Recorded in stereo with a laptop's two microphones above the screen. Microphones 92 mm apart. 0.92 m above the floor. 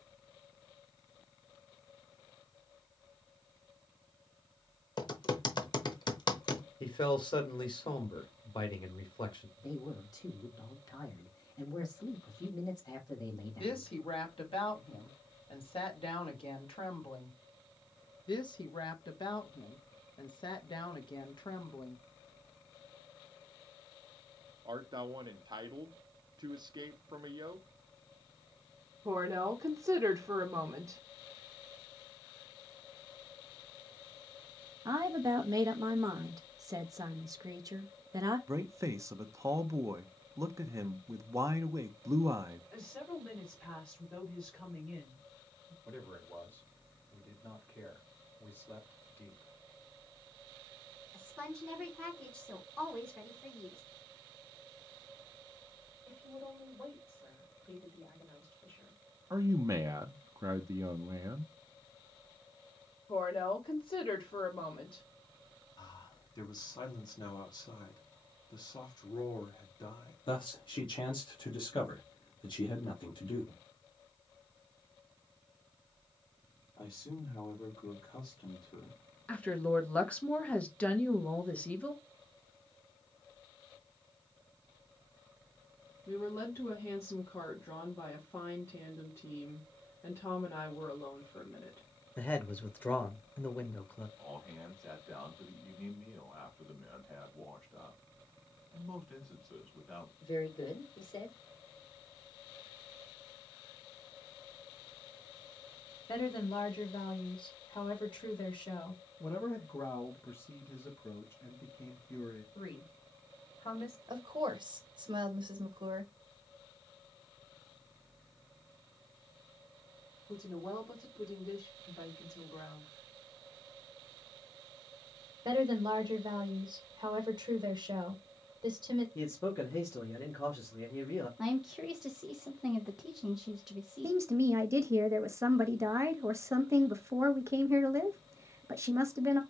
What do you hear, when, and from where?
5.0 s typing on a keyboard: 55° left (ahead or behind), 0.9 m
6.8 s a man speaking: 60° left (ahead or behind), 1.7 m
9.6 s a man speaking: 45° left (ahead or behind), 1.9 m
13.6 s a woman speaking: 85° left, 2.0 m
18.3 s a woman speaking: 55° left (ahead or behind), 0.8 m
24.6 s a man speaking: 50° right (ahead or behind), 0.8 m
29.1 s a woman speaking: 35° right (ahead or behind), 0.9 m
34.9 s a woman speaking: 40° right (ahead or behind), 0.7 m
38.5 s a man speaking: 35° right (ahead or behind), 0.6 m
42.7 s a woman speaking: 10° left (ahead or behind), 2.5 m
45.9 s a man speaking: 25° left (ahead or behind), 2.5 m
51.1 s a woman speaking: 10° left (ahead or behind), 2 m
56.1 s a woman speaking: 15° left (ahead or behind), 3 m
59.3 s a man speaking: 35° right (ahead or behind), 0.5 m
63.1 s a woman speaking: 65° left (ahead or behind), 2 m
65.8 s a man speaking: 50° left (ahead or behind), 1.6 m
70.3 s a man speaking: 60° left (ahead or behind), 1.3 m
76.8 s a man speaking: 60° left (ahead or behind), 2.5 m
79.3 s a woman speaking: 15° left (ahead or behind), 0.9 m
86.1 s a woman speaking: 30° left (ahead or behind), 1.6 m
92.2 s a man speaking: 20° left (ahead or behind), 1.1 m
94.2 s a man speaking: 5° left (ahead or behind), 2.5 m
100.2 s a woman speaking: 60° left (ahead or behind), 2.5 m
106.1 s a woman speaking: 60° left (ahead or behind), 1.8 m
109.2 s a man speaking: 25° left (ahead or behind), 0.9 m
112.5 s a woman speaking: 75° left (ahead or behind), 2.5 m
114.1 s a woman speaking: 55° right (ahead or behind), 1.3 m
120.3 s a woman speaking: 45° left (ahead or behind), 2.5 m
125.5 s a woman speaking: 55° right (ahead or behind), 1.3 m
129.2 s a man speaking: 30° left (ahead or behind), 1.4 m
131.4 s a woman speaking: 5° right (ahead or behind), 0.6 m
134.0 s a woman speaking: 30° right (ahead or behind), 0.7 m